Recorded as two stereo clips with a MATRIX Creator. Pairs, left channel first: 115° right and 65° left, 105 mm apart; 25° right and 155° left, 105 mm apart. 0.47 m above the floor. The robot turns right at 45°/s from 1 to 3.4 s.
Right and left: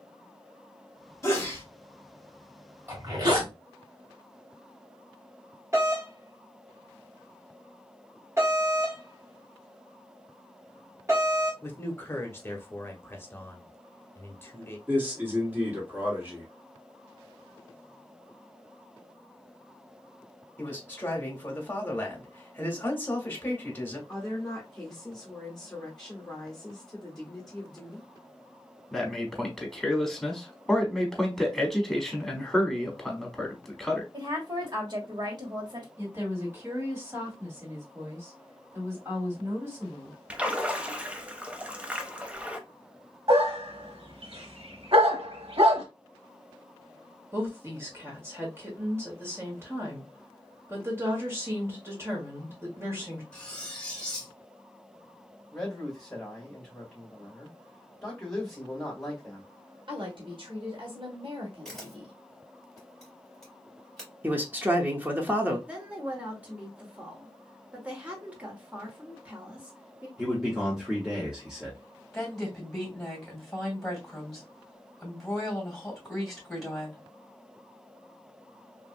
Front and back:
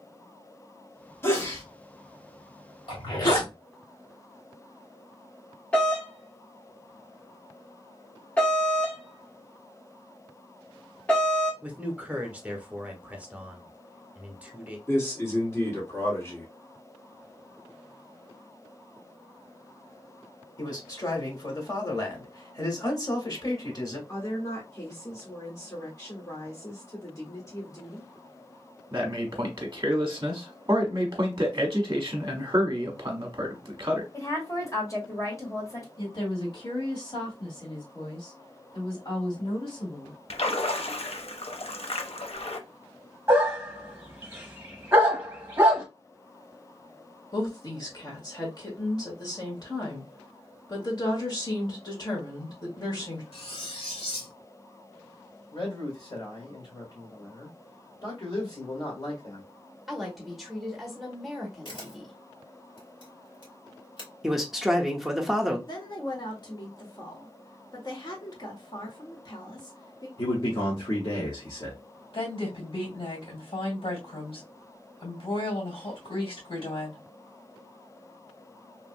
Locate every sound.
1.2 s a sneeze: 75° right, 1.4 m; by 1.6 s 55° right, 1.4 m
2.9 s a zipper: 5° left, 1.7 m; by 3.5 s 25° left, 1.7 m
5.7 s a doorbell: 45° left, 1.7 m
11.6 s a man speaking: 145° right, 0.9 m
14.9 s a man speaking: 15° left, 1.5 m
20.6 s a man speaking: 50° right, 1.2 m
24.1 s a woman speaking: 25° right, 1.3 m
28.9 s a man speaking: 165° left, 0.8 m
34.1 s a woman speaking: 30° left, 1.6 m
36.0 s a woman speaking: 5° left, 2.5 m
40.3 s a splash: 10° right, 0.6 m
43.3 s a dog barking: 90° left, 1.1 m
47.3 s a woman speaking: 10° left, 1.7 m
53.3 s cutlery clinking: 35° right, 1.3 m
55.5 s a man speaking: 25° right, 1.7 m
59.9 s a woman speaking: 70° left, 1.3 m
61.6 s a camera shutter: 30° right, 2 m
64.2 s a man speaking: 75° left, 0.7 m
65.7 s a woman speaking: 5° right, 1.2 m
70.2 s a man speaking: 10° right, 1.2 m
72.1 s a woman speaking: 25° right, 2 m